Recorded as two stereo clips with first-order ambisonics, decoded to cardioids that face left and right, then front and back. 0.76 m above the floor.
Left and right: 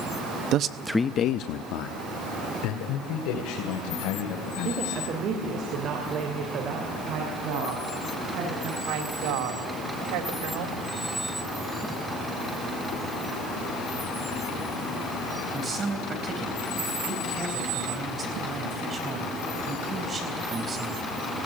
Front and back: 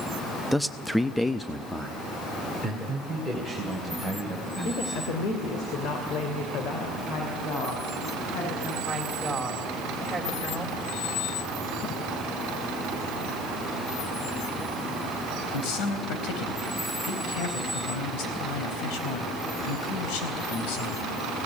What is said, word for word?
Thus three days went by. And every day she went to tidy up. Even Epimetheus did not blame me for that. My dog. My dog. Head girl. In some particular, be careful to avoid supply of fish oil and clean sheet from the sun.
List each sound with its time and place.
0.5 s a man speaking: 90° right, 0.6 m; by 5.0 s 85° left, 4.5 m
4.7 s a woman speaking: 40° right, 3 m
7.1 s a woman speaking: 50° right, 5.5 m
8.8 s a woman speaking: 95° right, 4 m
15.5 s a man speaking: 20° right, 3.5 m